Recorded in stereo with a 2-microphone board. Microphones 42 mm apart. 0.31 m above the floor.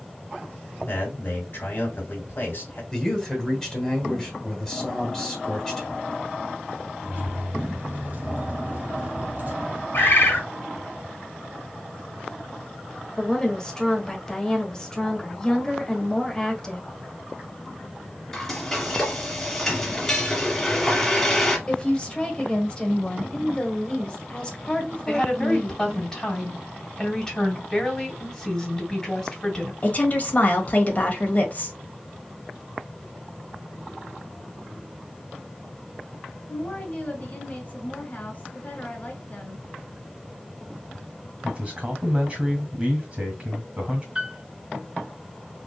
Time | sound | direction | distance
0.9 | a man speaking | 55° left (ahead or behind) | 2.5 m
2.9 | a man speaking | 5° left (ahead or behind) | 1.7 m
7.0 | keys jangling | 35° right (ahead or behind) | 1.5 m
9.9 | a bird | 55° left (ahead or behind) | 2.5 m
13.2 | a woman speaking | 15° left (ahead or behind) | 1.4 m
18.3 | frying | 10° left (ahead or behind) | 2 m
21.7 | a woman speaking | 20° left (ahead or behind) | 1.4 m
25.1 | a woman speaking | 15° left (ahead or behind) | 2.5 m
29.8 | a woman speaking | 40° left (ahead or behind) | 1.7 m
36.5 | a woman speaking | 30° left (ahead or behind) | 1.9 m
41.4 | a man speaking | 20° right (ahead or behind) | 1.7 m
44.1 | a piano | 20° right (ahead or behind) | 2 m